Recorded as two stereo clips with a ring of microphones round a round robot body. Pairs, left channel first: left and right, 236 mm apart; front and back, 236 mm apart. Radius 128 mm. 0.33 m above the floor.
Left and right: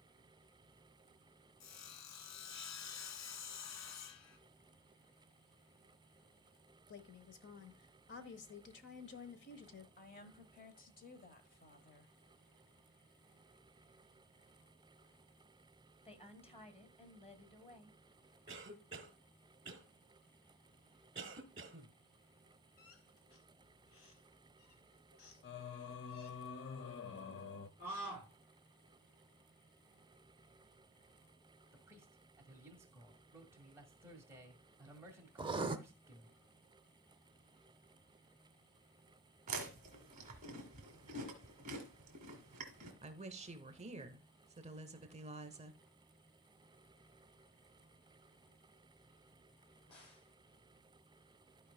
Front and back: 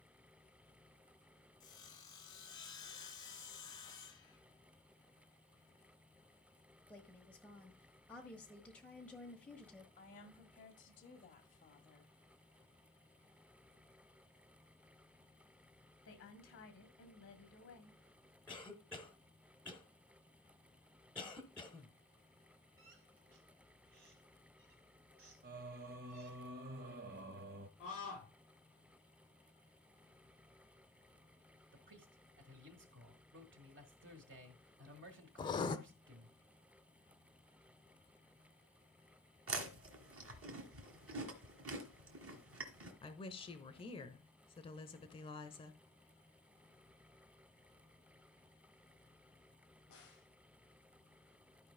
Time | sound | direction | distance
1.6 | sawing | 75° left | 1.0 m
6.9 | a woman speaking | 85° left | 1.2 m
10.0 | a woman speaking | 50° left | 1.2 m
16.1 | a woman speaking | 30° left | 2.5 m
18.5 | a cough | 80° right | 1.0 m
22.8 | a squeak | 135° left | 1.3 m
25.4 | singing | 130° left | 0.5 m
27.8 | a scream | 55° left | 8 m
31.7 | a man speaking | 170° right | 1.5 m
35.4 | writing | 45° right | 0.7 m
39.5 | chewing | 150° right | 1.6 m
43.0 | a woman speaking | 50° right | 1.2 m
49.9 | a crack | 40° left | 4.5 m